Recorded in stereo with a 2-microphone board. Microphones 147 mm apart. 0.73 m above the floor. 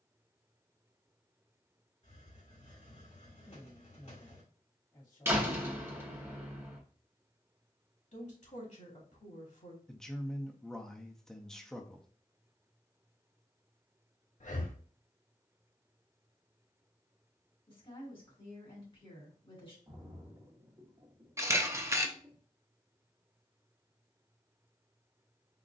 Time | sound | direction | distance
2.0 | a hiss | 50° left (ahead or behind) | 2 m
3.4 | a man speaking | 30° left (ahead or behind) | 1.9 m
5.2 | a door slam | 15° right (ahead or behind) | 0.9 m
8.1 | a woman speaking | 55° left (ahead or behind) | 1.7 m
9.9 | a man speaking | 5° left (ahead or behind) | 0.5 m
14.4 | breathing | 60° left (ahead or behind) | 0.8 m
17.7 | a woman speaking | 35° left (ahead or behind) | 2.0 m
19.9 | a splash | 25° right (ahead or behind) | 1.1 m
21.4 | a camera shutter | 20° right (ahead or behind) | 0.6 m